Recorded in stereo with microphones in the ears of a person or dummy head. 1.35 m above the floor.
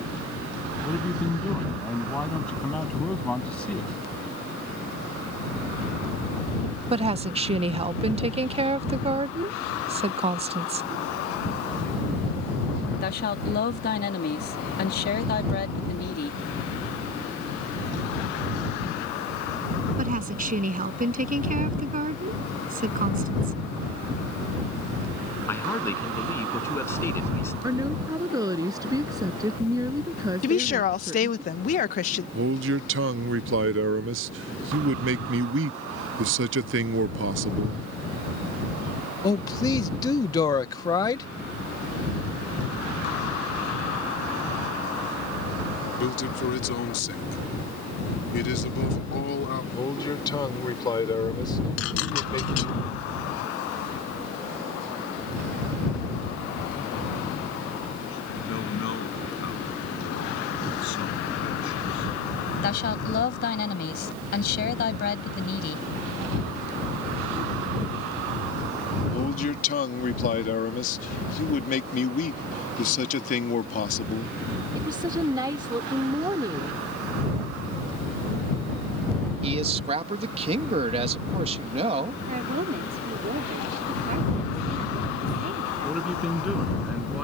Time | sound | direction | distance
0.8 | a man speaking | 5° left (ahead or behind) | ?
6.9 | a woman speaking | 25° right (ahead or behind) | ?
13.0 | a woman speaking | 50° left (ahead or behind) | ?
20.0 | a woman speaking | 40° right (ahead or behind) | ?
25.5 | a man speaking | 15° left (ahead or behind) | ?
27.6 | a woman speaking | 15° right (ahead or behind) | ?
30.4 | a woman speaking | 40° left (ahead or behind) | ?
32.3 | a man speaking | 60° right (ahead or behind) | ?
39.2 | a man speaking | 20° left (ahead or behind) | ?
45.8 | a man speaking | 65° left (ahead or behind) | ?
49.7 | a man speaking | 20° left (ahead or behind) | ?
51.8 | dishes clattering | 75° left (ahead or behind) | ?
58.5 | a man speaking | 70° left (ahead or behind) | ?
62.6 | a woman speaking | 55° left (ahead or behind) | ?
69.1 | a man speaking | 45° left (ahead or behind) | ?
74.8 | a woman speaking | 20° right (ahead or behind) | ?
79.4 | a man speaking | 35° right (ahead or behind) | ?
82.3 | a woman speaking | 40° right (ahead or behind) | ?
85.8 | a man speaking | 5° right (ahead or behind) | ?